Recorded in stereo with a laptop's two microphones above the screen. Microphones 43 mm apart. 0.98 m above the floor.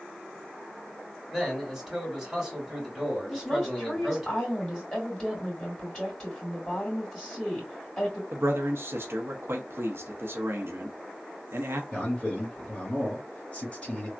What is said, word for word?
Then, as Toad was hustled through the door, This struggling in mysterious protest. island has evidently been projected from the bottom of the sea at a per- The brother and sister were quite pleased at this arrangement, and after Jan film, det var med sixteen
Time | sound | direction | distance
1.3 | a man speaking | centre (ahead or behind) | 2.5 m
3.3 | a woman speaking | 15° left (ahead or behind) | 2 m
8.3 | a man speaking | 75° right (ahead or behind) | 0.6 m
11.9 | a man speaking | 25° left (ahead or behind) | 2 m